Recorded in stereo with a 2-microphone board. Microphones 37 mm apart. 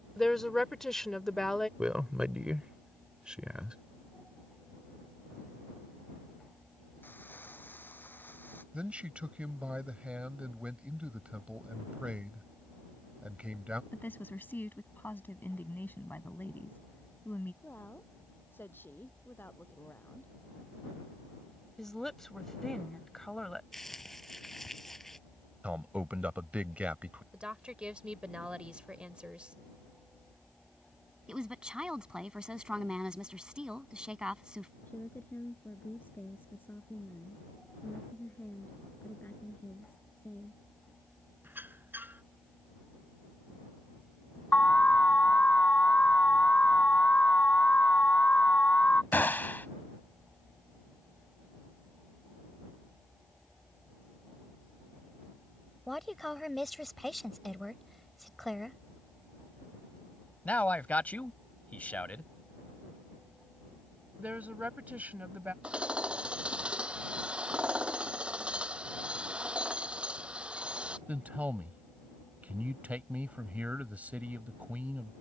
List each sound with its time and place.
0.2 s a woman speaking: 10° left (ahead or behind)
1.8 s a man speaking: 30° right (ahead or behind)
7.0 s crumpling: 65° left (ahead or behind)
8.7 s a man speaking: 35° right (ahead or behind)
13.9 s a woman speaking: 65° left (ahead or behind)
17.6 s a woman speaking: 70° left (ahead or behind)
21.8 s a woman speaking: 10° left (ahead or behind)
23.7 s crumpling: 5° left (ahead or behind)
25.6 s a man speaking: 40° right (ahead or behind)
27.3 s a woman speaking: 35° right (ahead or behind)
31.3 s a woman speaking: 25° right (ahead or behind)
34.9 s a woman speaking: 70° left (ahead or behind)
41.4 s a squeak: 70° right (ahead or behind)
44.5 s an alarm: 40° left (ahead or behind)
49.1 s a gunshot: 65° left (ahead or behind)
55.9 s a woman speaking: centre (ahead or behind)
60.5 s a man speaking: 45° left (ahead or behind)
64.2 s a woman speaking: 50° right (ahead or behind)
65.6 s hammering: 30° right (ahead or behind)
71.1 s a man speaking: 50° right (ahead or behind)